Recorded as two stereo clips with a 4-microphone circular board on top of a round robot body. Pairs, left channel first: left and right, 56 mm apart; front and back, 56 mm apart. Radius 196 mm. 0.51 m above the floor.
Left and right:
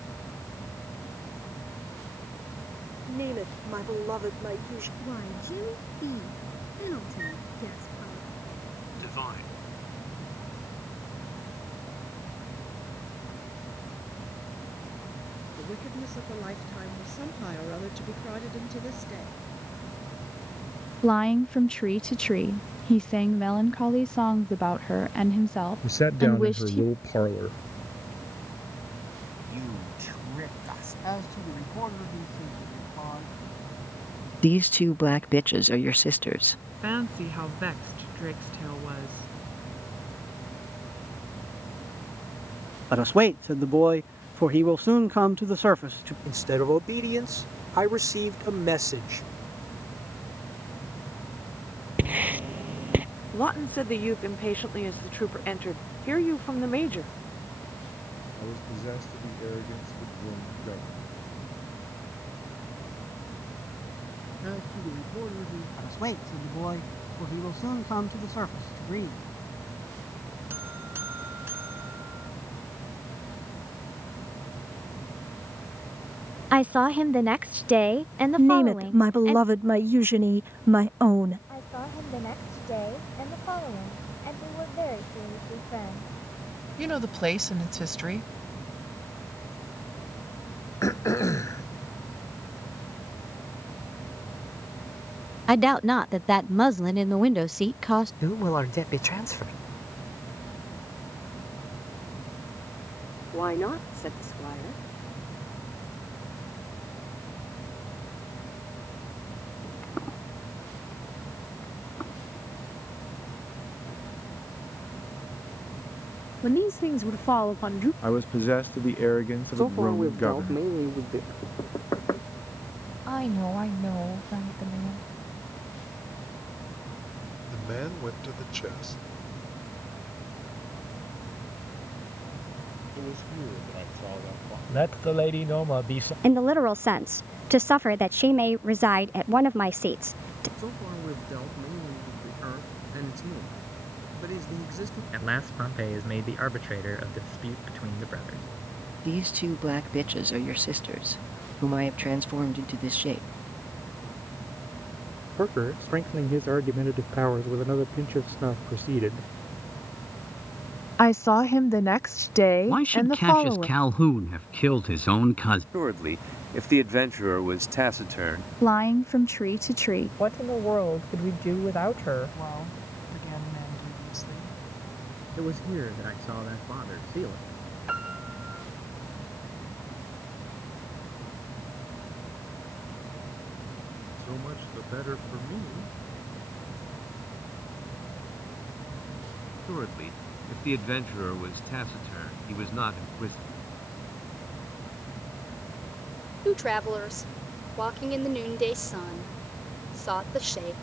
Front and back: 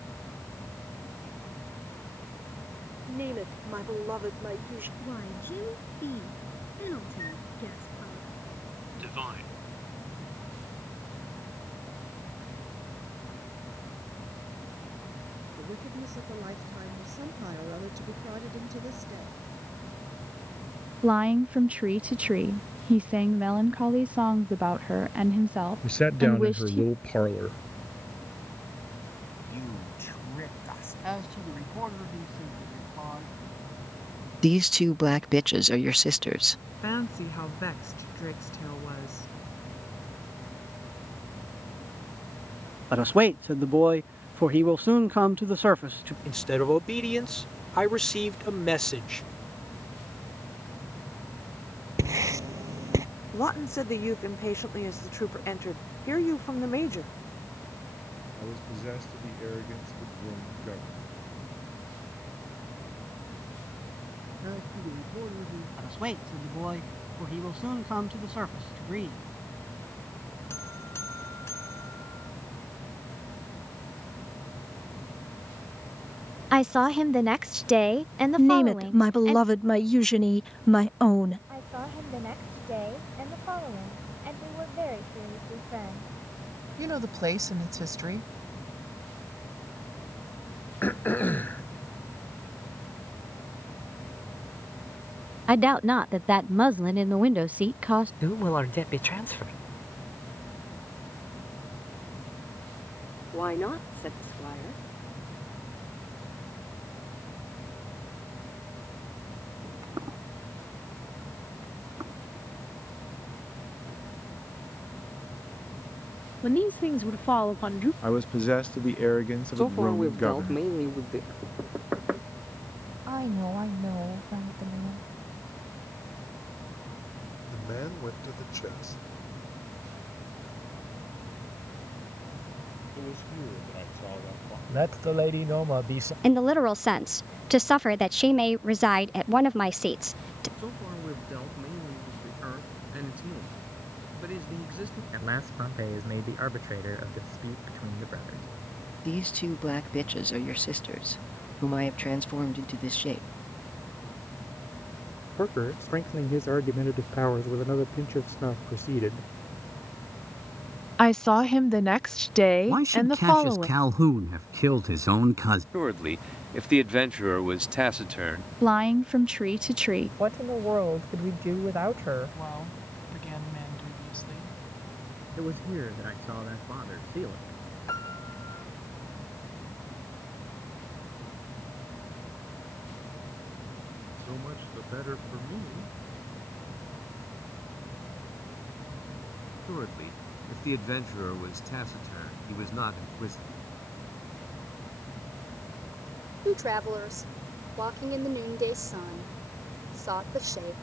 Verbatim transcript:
Name it, my beloved Maikish. Why, Jimmy B. Pendleton, gasped Pop. Divine. The wickedness of a lifetime was somehow or other to be prodded into this day. Flying from tree to tree, he sang melancholy songs about her and himself. He sat down in her little parlor. You tricked us. As to the reporter, these things will reply. These two black bitches are your sisters. Fancy how vexed Drakestail was. Let us wait, said the boy, for he will soon come to the surface. Instead of obedience, I received a message. Lawton, said the youth impatiently as the trooper entered, hear you from the Major. I was possessed of the arrogance of grown government. As to the reporter, he... Let us wait, said the boy, for he will soon come to the surface to breathe. I saw him the next day and the Name following. Name it, my beloved, my Eugenie, my own. I saw him the next day and the following, and we were very seriously friends. You know the place and its history? I doubt not that that muslin in the window seat cost... Who will our debt be transferred? Why not, said the squire. When these things would fall upon Droop... I was possessed of the arrogance of so a grown government. Mainly with the... I know, I know, nodded the man. The man went to the chest. It was here that I saw that clock. Let the Lady Noma be... So in the literal sense, to suffer that she may reside at one of my seats. So far we've dealt mainly with the earth and its moon. But is the existence... At last Pompey is made the arbitrator of the dispute between the brothers. These two black bitches are your sisters, whom I have transformed into this shape. Parker, strengthening his argumentative powers with another pinch of snuff, proceeded. I saw him the next day Why should and the Cassius following. Calhoun have killed his own cousin? Assuredly, if the adventurer was taciturn. Flying from tree to tree. What in the world could we do without her? Well, began the man dubiously. It was here that I saw that father seal it. So much the better for me. Assuredly, if the adventurer was taciturn, he was not inquisitive. Two travelers, walking in the noonday sun, sought the shape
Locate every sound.
3.1 s a woman speaking: 125° right
5.0 s a woman speaking: 50° left
7.2 s a flute: 20° right
9.0 s a man speaking: 120° left
15.6 s a woman speaking: 175° left
21.0 s a woman speaking: 150° left
25.8 s a man speaking: 75° left
29.3 s a man speaking: 45° right
31.0 s a man speaking: 105° left
34.4 s a man speaking: 100° left
36.8 s a woman speaking: 30° right
42.9 s a man speaking: 130° right
46.2 s a man speaking: 80° right
52.0 s writing: 150° right
53.3 s a woman speaking: 30° left
58.4 s a man speaking: 85° left
64.4 s a man speaking: 175° right
65.8 s a man speaking: 110° left
70.5 s a buzzer: 40° right
76.5 s a woman speaking: 115° right
78.4 s a woman speaking: 75° right
81.5 s a woman speaking: 125° left
86.8 s a woman speaking: 170° right
90.8 s throat clearing: 60° left
95.5 s a woman speaking: 170° right
98.2 s a man speaking: 55° left
103.3 s a woman speaking: 55° left
109.6 s footsteps: 160° left; by 114.0 s 145° left
116.4 s a woman speaking: 60° left
118.0 s a man speaking: 60° left
119.6 s a man speaking: 90° right
121.4 s knocking: 110° left
123.1 s a woman speaking: 170° left
127.5 s a man speaking: 10° left
132.9 s a man speaking: 45° right
134.7 s a man speaking: 145° left
136.2 s a woman speaking: 95° right
140.6 s a man speaking: 110° right
145.1 s a man speaking: 170° right
149.1 s a man speaking: 50° right
155.4 s a man speaking: 35° right
161.0 s a woman speaking: 80° left
162.7 s a man speaking: 155° left
165.7 s a man speaking: 110° right
168.6 s a woman speaking: 110° left
170.2 s a woman speaking: 135° left
172.3 s a woman speaking: 70° left
175.4 s a man speaking: 125° right
177.9 s a piano: 20° right
184.2 s a man speaking: 135° right
189.7 s a man speaking: 30° left
196.4 s a woman speaking: 175° left